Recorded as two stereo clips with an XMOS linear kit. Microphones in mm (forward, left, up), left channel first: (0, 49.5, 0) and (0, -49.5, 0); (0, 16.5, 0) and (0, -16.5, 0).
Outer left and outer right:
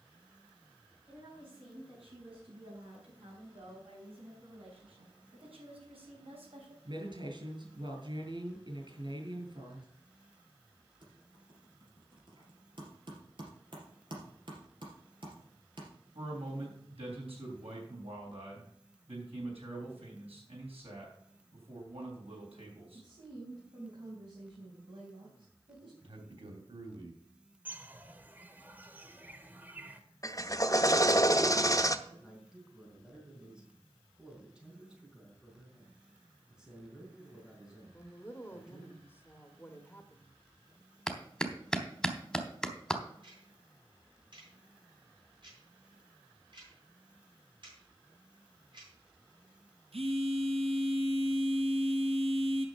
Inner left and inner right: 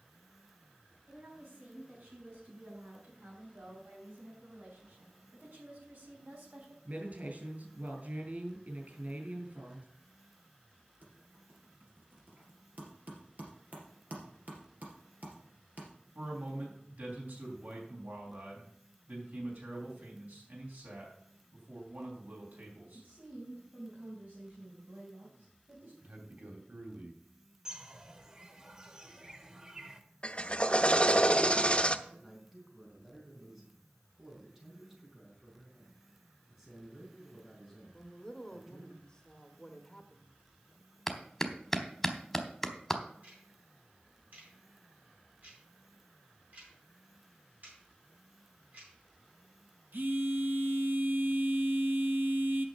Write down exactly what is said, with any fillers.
It didn't only seem that she was to be allowed to come and go by reason of the relationship, but that she was to receive no special meditations while journeying in a Canadian forest. For a moment, Denton stood white and wild-eyed. Then came a terrible faintness, and he sat before one of the little tables. It seemed, from the conversation of the Blaylocks, that this had begun early. And I did write a letter to Maisie, full of the tenderest regret for her aunt, and saying very little about his own. When the little old woman saw what had happened,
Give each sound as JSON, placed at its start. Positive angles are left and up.
{"t": 1.1, "sound": "a woman speaking", "side_deg": -65, "distance_m": 6.5}
{"t": 6.8, "sound": "a woman speaking", "side_deg": -55, "distance_m": 4.0}
{"t": 11.0, "sound": "typing on a keyboard", "side_deg": -55, "distance_m": 3.0}
{"t": 16.1, "sound": "a man speaking", "side_deg": -75, "distance_m": 4.0}
{"t": 22.9, "sound": "a woman speaking", "side_deg": -65, "distance_m": 3.5}
{"t": 26.0, "sound": "a man speaking", "side_deg": -65, "distance_m": 3.0}
{"t": 27.6, "sound": "a bird", "side_deg": -15, "distance_m": 0.9}
{"t": 30.2, "sound": "a drill", "side_deg": 35, "distance_m": 0.7}
{"t": 32.1, "sound": "a man speaking", "side_deg": -10, "distance_m": 4.0}
{"t": 37.9, "sound": "a woman speaking", "side_deg": 20, "distance_m": 1.3}
{"t": 41.1, "sound": "a clap", "side_deg": 5, "distance_m": 1.2}
{"t": 43.2, "sound": "ticking", "side_deg": -55, "distance_m": 5.5}
{"t": 49.9, "sound": "a phone buzzing", "side_deg": -75, "distance_m": 1.3}